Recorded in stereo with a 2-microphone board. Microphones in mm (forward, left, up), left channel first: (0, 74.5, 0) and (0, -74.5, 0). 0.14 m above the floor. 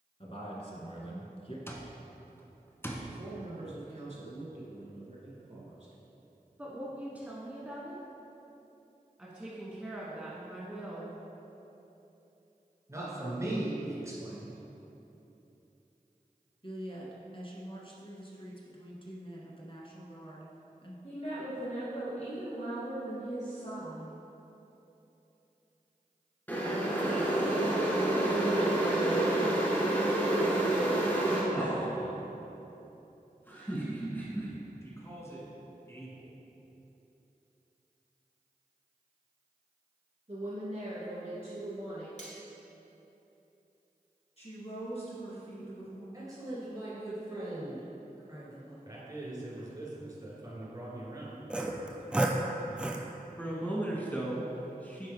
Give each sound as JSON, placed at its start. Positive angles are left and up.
{"t": 0.2, "sound": "a man speaking", "side_deg": 40, "distance_m": 1.3}
{"t": 1.7, "sound": "an alarm clock", "side_deg": 15, "distance_m": 0.7}
{"t": 3.1, "sound": "a man speaking", "side_deg": -50, "distance_m": 2.0}
{"t": 6.6, "sound": "a woman speaking", "side_deg": -10, "distance_m": 1.1}
{"t": 9.2, "sound": "a woman speaking", "side_deg": -10, "distance_m": 1.2}
{"t": 12.9, "sound": "a man speaking", "side_deg": -20, "distance_m": 2.0}
{"t": 16.6, "sound": "a woman speaking", "side_deg": 35, "distance_m": 1.2}
{"t": 21.0, "sound": "a woman speaking", "side_deg": 50, "distance_m": 2.5}
{"t": 26.5, "sound": "boiling", "side_deg": 10, "distance_m": 1.6}
{"t": 31.5, "sound": "laughter", "side_deg": 10, "distance_m": 1.1}
{"t": 34.8, "sound": "a man speaking", "side_deg": 20, "distance_m": 1.5}
{"t": 40.3, "sound": "a woman speaking", "side_deg": -50, "distance_m": 1.5}
{"t": 42.2, "sound": "cutlery clinking", "side_deg": 50, "distance_m": 1.2}
{"t": 44.4, "sound": "a woman speaking", "side_deg": 45, "distance_m": 2.0}
{"t": 46.1, "sound": "a woman speaking", "side_deg": -25, "distance_m": 2.0}
{"t": 48.9, "sound": "a man speaking", "side_deg": -25, "distance_m": 1.7}
{"t": 51.5, "sound": "sawing", "side_deg": -5, "distance_m": 0.6}
{"t": 53.4, "sound": "a man speaking", "side_deg": 10, "distance_m": 1.1}